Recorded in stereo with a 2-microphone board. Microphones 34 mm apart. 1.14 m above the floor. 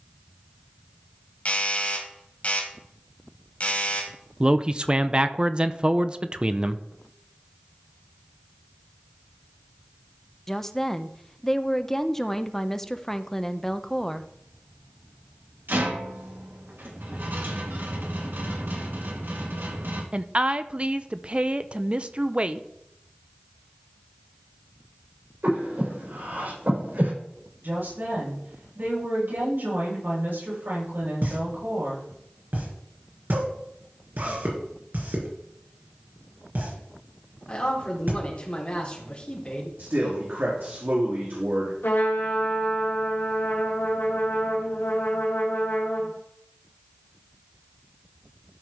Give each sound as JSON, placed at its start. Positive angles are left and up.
{"t": 1.4, "sound": "a doorbell", "side_deg": 45, "distance_m": 1.6}
{"t": 4.4, "sound": "a man speaking", "side_deg": -25, "distance_m": 0.6}
{"t": 10.5, "sound": "a woman speaking", "side_deg": 10, "distance_m": 0.7}
{"t": 15.7, "sound": "a rattle", "side_deg": -75, "distance_m": 2.0}
{"t": 20.1, "sound": "a woman speaking", "side_deg": -30, "distance_m": 0.6}
{"t": 25.4, "sound": "breathing", "side_deg": -70, "distance_m": 5.5}
{"t": 27.6, "sound": "a woman speaking", "side_deg": -85, "distance_m": 6.0}
{"t": 31.2, "sound": "a pop", "side_deg": -75, "distance_m": 4.0}
{"t": 37.5, "sound": "a man speaking", "side_deg": 30, "distance_m": 3.0}
{"t": 39.8, "sound": "a man speaking", "side_deg": -75, "distance_m": 2.5}
{"t": 41.8, "sound": "a trumpet", "side_deg": 75, "distance_m": 3.5}